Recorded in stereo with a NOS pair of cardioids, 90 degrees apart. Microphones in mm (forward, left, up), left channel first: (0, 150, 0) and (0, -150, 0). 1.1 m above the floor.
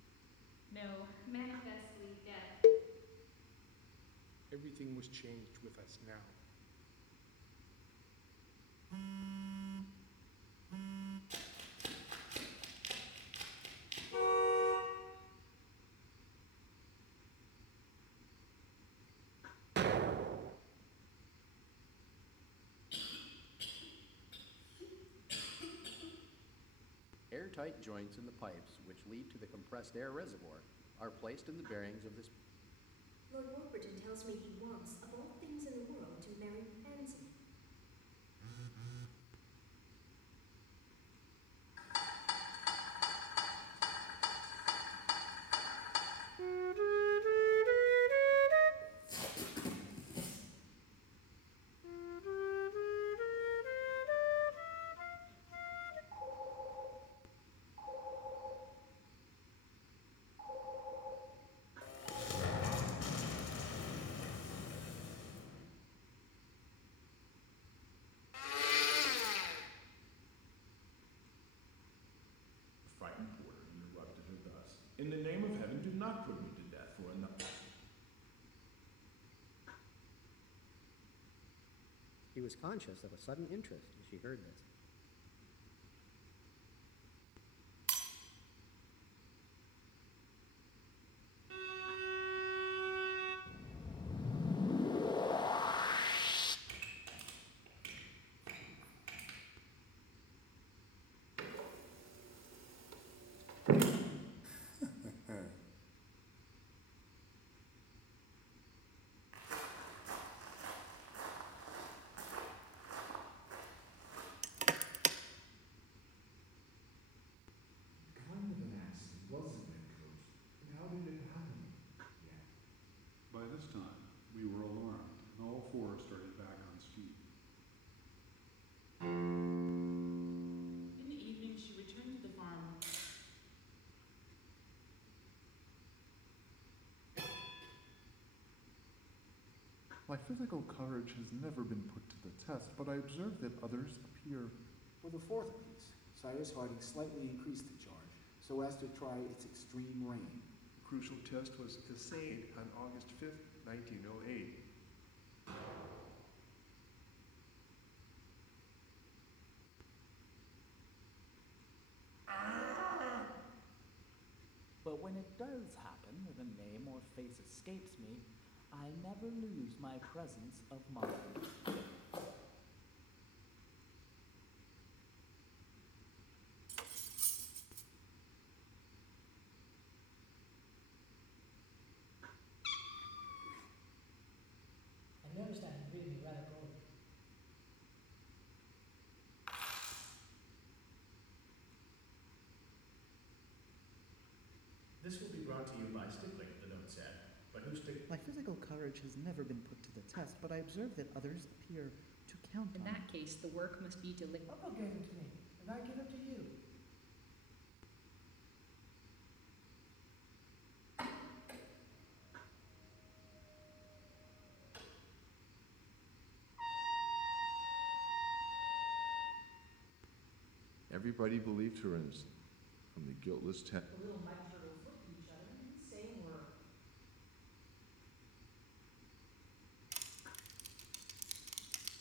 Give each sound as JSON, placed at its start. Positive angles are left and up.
{"t": 0.7, "sound": "a woman speaking", "azimuth_deg": 40, "distance_m": 2.0}
{"t": 2.6, "sound": "a cowbell", "azimuth_deg": 55, "distance_m": 0.5}
{"t": 4.5, "sound": "a man speaking", "azimuth_deg": -40, "distance_m": 1.2}
{"t": 8.9, "sound": "a phone buzzing", "azimuth_deg": -55, "distance_m": 0.7}
{"t": 11.3, "sound": "crumpling", "azimuth_deg": -25, "distance_m": 3.0}
{"t": 14.1, "sound": "a car horn", "azimuth_deg": 50, "distance_m": 10.0}
{"t": 19.8, "sound": "an explosion", "azimuth_deg": -35, "distance_m": 0.6}
{"t": 22.9, "sound": "a cough", "azimuth_deg": 40, "distance_m": 5.5}
{"t": 27.3, "sound": "a man speaking", "azimuth_deg": 0, "distance_m": 1.2}
{"t": 33.3, "sound": "a woman speaking", "azimuth_deg": -35, "distance_m": 4.0}
{"t": 38.4, "sound": "a phone buzzing", "azimuth_deg": -35, "distance_m": 0.8}
{"t": 41.8, "sound": "a rattle", "azimuth_deg": 65, "distance_m": 2.5}
{"t": 46.4, "sound": "a flute", "azimuth_deg": -35, "distance_m": 0.5}
{"t": 48.8, "sound": "tape being pulled", "azimuth_deg": 15, "distance_m": 6.0}
{"t": 51.8, "sound": "a flute", "azimuth_deg": 45, "distance_m": 0.6}
{"t": 56.1, "sound": "a phone ringing", "azimuth_deg": -25, "distance_m": 8.0}
{"t": 61.8, "sound": "an explosion", "azimuth_deg": 55, "distance_m": 2.5}
{"t": 68.3, "sound": "a blender", "azimuth_deg": 60, "distance_m": 1.4}
{"t": 72.9, "sound": "a man speaking", "azimuth_deg": -70, "distance_m": 1.8}
{"t": 77.4, "sound": "tearing paper", "azimuth_deg": -45, "distance_m": 5.5}
{"t": 82.3, "sound": "a man speaking", "azimuth_deg": 40, "distance_m": 0.7}
{"t": 87.9, "sound": "breaking glass", "azimuth_deg": -60, "distance_m": 1.7}
{"t": 91.5, "sound": "a violin", "azimuth_deg": -45, "distance_m": 1.3}
{"t": 93.5, "sound": "a whoosh", "azimuth_deg": 15, "distance_m": 0.7}
{"t": 96.7, "sound": "a pop", "azimuth_deg": -65, "distance_m": 3.5}
{"t": 101.4, "sound": "a door slam", "azimuth_deg": -60, "distance_m": 2.5}
{"t": 104.4, "sound": "laughter", "azimuth_deg": -5, "distance_m": 1.5}
{"t": 109.3, "sound": "footsteps", "azimuth_deg": -55, "distance_m": 4.0}
{"t": 114.4, "sound": "crushing", "azimuth_deg": -25, "distance_m": 0.7}
{"t": 118.0, "sound": "a man speaking", "azimuth_deg": -35, "distance_m": 3.0}
{"t": 123.3, "sound": "a man speaking", "azimuth_deg": -60, "distance_m": 1.6}
{"t": 129.0, "sound": "a guitar", "azimuth_deg": -65, "distance_m": 8.0}
{"t": 131.0, "sound": "a woman speaking", "azimuth_deg": 50, "distance_m": 4.5}
{"t": 132.8, "sound": "a camera shutter", "azimuth_deg": -55, "distance_m": 5.5}
{"t": 137.2, "sound": "a bell", "azimuth_deg": -40, "distance_m": 9.5}
{"t": 140.1, "sound": "a man speaking", "azimuth_deg": -5, "distance_m": 1.5}
{"t": 145.0, "sound": "a man speaking", "azimuth_deg": 15, "distance_m": 2.5}
{"t": 150.8, "sound": "a man speaking", "azimuth_deg": 55, "distance_m": 2.0}
{"t": 155.5, "sound": "an explosion", "azimuth_deg": -55, "distance_m": 5.0}
{"t": 162.3, "sound": "a shout", "azimuth_deg": -55, "distance_m": 2.5}
{"t": 164.8, "sound": "a man speaking", "azimuth_deg": 0, "distance_m": 1.7}
{"t": 171.0, "sound": "footsteps", "azimuth_deg": 15, "distance_m": 5.0}
{"t": 176.7, "sound": "cutlery clinking", "azimuth_deg": -65, "distance_m": 0.9}
{"t": 182.6, "sound": "a cat meowing", "azimuth_deg": 40, "distance_m": 1.4}
{"t": 185.2, "sound": "a man speaking", "azimuth_deg": -15, "distance_m": 5.5}
{"t": 189.5, "sound": "a dropped coin", "azimuth_deg": 5, "distance_m": 4.0}
{"t": 195.0, "sound": "a man speaking", "azimuth_deg": -50, "distance_m": 5.0}
{"t": 198.1, "sound": "a man speaking", "azimuth_deg": -30, "distance_m": 1.1}
{"t": 202.7, "sound": "a woman speaking", "azimuth_deg": -35, "distance_m": 1.9}
{"t": 204.5, "sound": "a man speaking", "azimuth_deg": -5, "distance_m": 5.5}
{"t": 211.0, "sound": "a pop", "azimuth_deg": -5, "distance_m": 7.5}
{"t": 216.6, "sound": "a trumpet", "azimuth_deg": 0, "distance_m": 1.7}
{"t": 220.9, "sound": "a man speaking", "azimuth_deg": -65, "distance_m": 0.9}
{"t": 223.9, "sound": "a woman speaking", "azimuth_deg": -35, "distance_m": 3.5}
{"t": 229.9, "sound": "crushing", "azimuth_deg": -20, "distance_m": 1.5}